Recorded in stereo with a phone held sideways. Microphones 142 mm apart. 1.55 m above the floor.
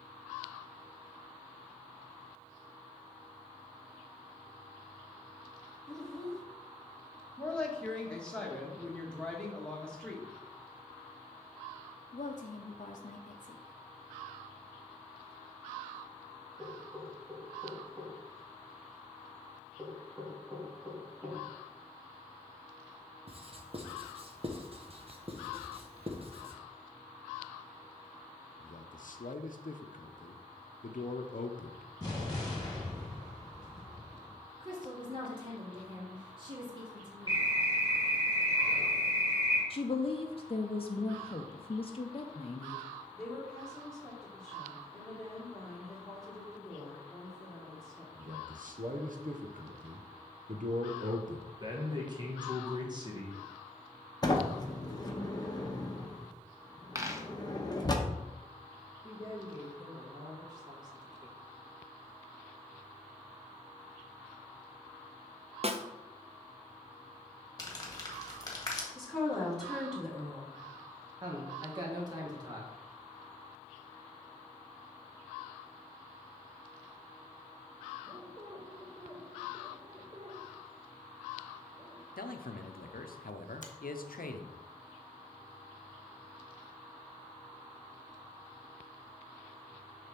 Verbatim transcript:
More like hearing a siren when you're driving along a street. Woe to him who bars my exit. Without the slightest difficulty, the door opened. Crystal was not attending to him. She was speaking to me. She believed there was more hope for Mister Redmayne. They were passing a spectacle shop, and Madame Vine had halted at the door, one foot on each step. Without the slightest difficulty, the door opened. Then they came to a great city. He then gave him a large slice of cake. Miss Carlyle turned to the Earl. Honey, I've got no time to talk. Selling fermented liquors, however, is trading.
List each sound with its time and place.
5.9 s a child speaking: 5° left (ahead or behind), 1.1 m
7.4 s a woman speaking: 5° left (ahead or behind), 1.7 m
12.1 s a woman speaking: 55° left (ahead or behind), 0.6 m
16.6 s knocking: 15° right (ahead or behind), 2 m
23.3 s writing: 45° right (ahead or behind), 0.9 m
28.6 s a man speaking: 65° left (ahead or behind), 0.7 m
32.0 s an explosion: 30° left (ahead or behind), 1.8 m
34.6 s a woman speaking: 35° right (ahead or behind), 2.5 m
37.3 s an alarm: 30° right (ahead or behind), 3.5 m
39.7 s a woman speaking: 40° left (ahead or behind), 0.6 m
43.1 s a woman speaking: 5° left (ahead or behind), 1.9 m
48.1 s a man speaking: 65° right (ahead or behind), 0.8 m
51.6 s a man speaking: 30° right (ahead or behind), 1.3 m
54.2 s a sliding door: 30° left (ahead or behind), 0.8 m
57.0 s a dropped coin: 20° right (ahead or behind), 0.8 m
59.0 s a woman speaking: 30° right (ahead or behind), 2 m
65.6 s a snare drum: 45° right (ahead or behind), 0.6 m
67.6 s crumpling: 25° left (ahead or behind), 1.7 m
69.0 s a woman speaking: centre (ahead or behind), 2.5 m
71.2 s a man speaking: 30° right (ahead or behind), 2.0 m
78.0 s a squeak: 30° right (ahead or behind), 3 m
82.2 s a man speaking: 85° left, 0.6 m
83.6 s a finger snap: 60° left (ahead or behind), 1.1 m